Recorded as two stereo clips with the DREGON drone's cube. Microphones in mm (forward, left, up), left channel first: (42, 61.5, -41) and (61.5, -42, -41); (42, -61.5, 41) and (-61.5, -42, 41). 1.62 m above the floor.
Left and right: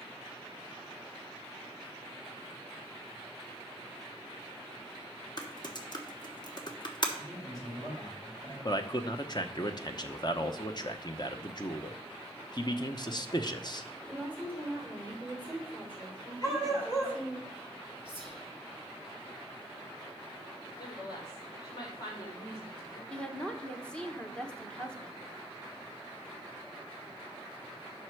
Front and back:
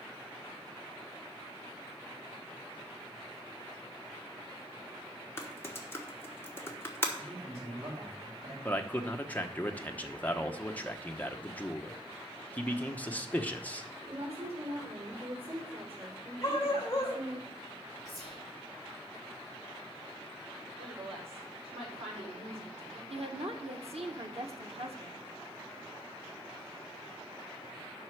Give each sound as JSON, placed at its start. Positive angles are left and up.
{"t": 5.4, "sound": "typing on a keyboard", "azimuth_deg": 55, "distance_m": 1.3}
{"t": 7.2, "sound": "a man speaking", "azimuth_deg": 150, "distance_m": 5.0}
{"t": 8.7, "sound": "a man speaking", "azimuth_deg": 60, "distance_m": 0.9}
{"t": 14.0, "sound": "a woman speaking", "azimuth_deg": 170, "distance_m": 4.5}
{"t": 16.4, "sound": "a dog barking", "azimuth_deg": 50, "distance_m": 3.5}
{"t": 18.1, "sound": "whispering", "azimuth_deg": 80, "distance_m": 5.5}
{"t": 20.8, "sound": "a woman speaking", "azimuth_deg": 150, "distance_m": 5.5}
{"t": 23.1, "sound": "a woman speaking", "azimuth_deg": 180, "distance_m": 1.3}